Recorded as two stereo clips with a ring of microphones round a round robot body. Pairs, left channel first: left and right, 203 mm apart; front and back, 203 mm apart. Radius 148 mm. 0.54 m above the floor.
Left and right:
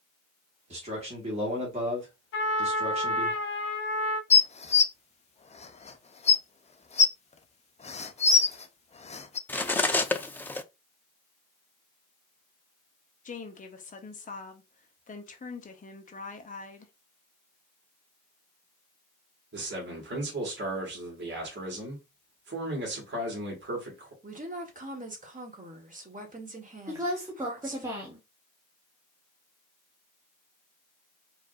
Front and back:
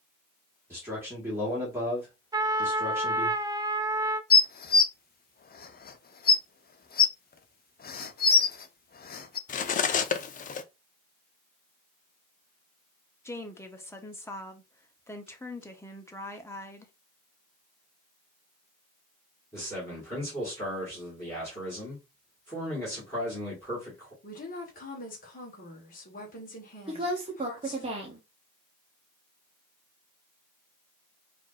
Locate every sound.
0.7 s a man speaking: 110° right, 1.4 m
2.3 s a trumpet: 110° left, 0.6 m
4.3 s dishes clattering: 35° left, 0.7 m
9.5 s cutlery clinking: 10° left, 0.5 m
13.2 s a woman speaking: 70° left, 0.9 m
19.5 s a man speaking: 80° right, 1.8 m
24.2 s a woman speaking: 45° right, 1.4 m
26.9 s a woman speaking: 150° right, 0.9 m